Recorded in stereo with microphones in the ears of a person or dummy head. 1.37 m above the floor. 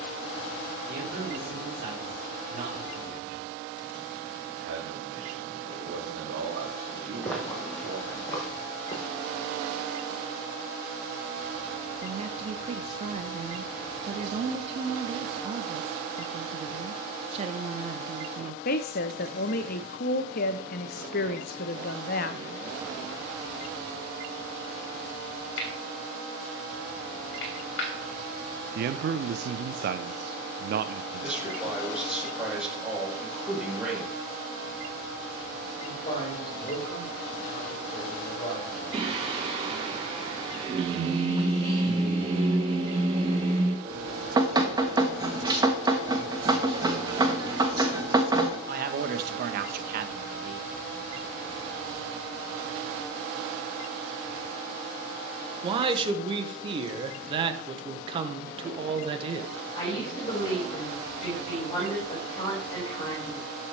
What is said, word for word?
Dietro nessun Satz, nachgefügt. Keinen Menschen. Du hast eine Bauart von They have to be pretty spry, then. But there's only two more days of this before delivery. Shedding one eye, don't you? Faith says that only a cool head and experience could have done that. The Emperor listened in silence, not in peace. This reply was a surprise to all, including Rain. He finds no comfort in the reply. I have orders to burn out your cabin, Lee. Why should we fear that which will come to all that is? I used to believe in fixing oneness of talent and kindness.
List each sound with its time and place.
0.9 s a man speaking: 60° right (ahead or behind), 4.5 m
4.5 s a man speaking: 75° right (ahead or behind), 3 m
7.2 s footsteps: 5° left (ahead or behind), 3 m; by 9.2 s 30° left (ahead or behind), 3 m
12.0 s a woman speaking: 40° right (ahead or behind), 0.9 m
18.6 s a woman speaking: 60° left (ahead or behind), 0.6 m
25.6 s cutlery clinking: 80° left, 3 m
28.8 s a man speaking: 45° right (ahead or behind), 0.6 m
31.2 s a man speaking: 10° right (ahead or behind), 5.5 m
35.8 s a man speaking: 45° left (ahead or behind), 4.5 m
38.9 s singing: 20° right (ahead or behind), 1.5 m
43.9 s dripping: 15° right (ahead or behind), 1.2 m
48.7 s a man speaking: 60° right (ahead or behind), 1.0 m
55.6 s a man speaking: 35° right (ahead or behind), 1.3 m
59.8 s a woman speaking: 40° left (ahead or behind), 4 m